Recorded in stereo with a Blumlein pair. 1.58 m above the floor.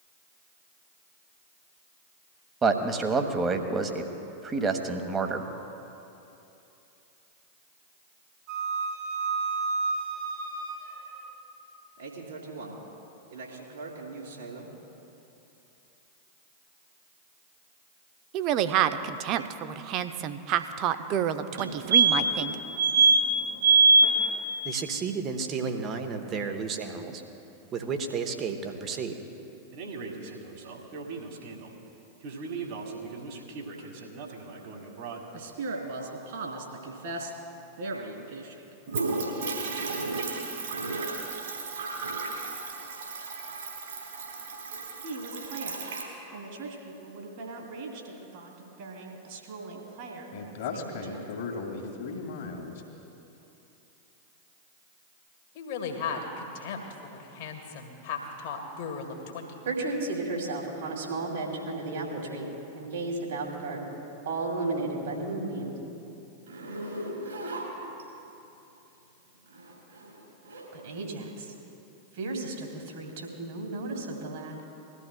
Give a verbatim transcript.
But Mister Lovejoy was a predestined martyr. eighteen thirty-one. Election clerk in New Salem. He really had a contempt for what a handsome, half-taught girl of twenty-three might think. They succeeded in stealing nine of their loose animals, with which they escaped unperceived. At any rate, he said to himself, there will be no scandal. He was relieved also because Mister Tebrick had said nothing about going abroad. The spirit was upon us that confessed very impatient. He was a player, and the church people would have been outraged at the thought of burying a strolling player. At dusk, I covered only three miles. He really had a contempt for a handsome, half-taught girl of twenty. Gertrude seated herself upon a small bench under the apple tree and gazed about her, all illuminated by the moonbeams. But Ajax, fiercest of the three, took no notice of the lad.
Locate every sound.
2.6 s a man speaking: 20° right, 1.1 m
8.5 s a flute: 45° right, 2.5 m
12.0 s a man speaking: 70° right, 3 m
18.3 s a woman speaking: 40° right, 0.6 m
21.6 s a fire alarm: 70° right, 3 m
24.6 s a man speaking: 30° right, 1.0 m
29.7 s a man speaking: 50° right, 1.9 m
35.3 s a man speaking: 55° right, 3 m
38.9 s a toilet flushing: 60° right, 3.5 m
45.0 s a woman speaking: 50° right, 2.5 m
50.3 s a man speaking: 55° left, 2 m
55.5 s a woman speaking: 50° left, 1.8 m
59.6 s a woman speaking: 60° right, 2.5 m
66.5 s a zipper: 70° right, 4.5 m
70.7 s a woman speaking: 55° right, 3 m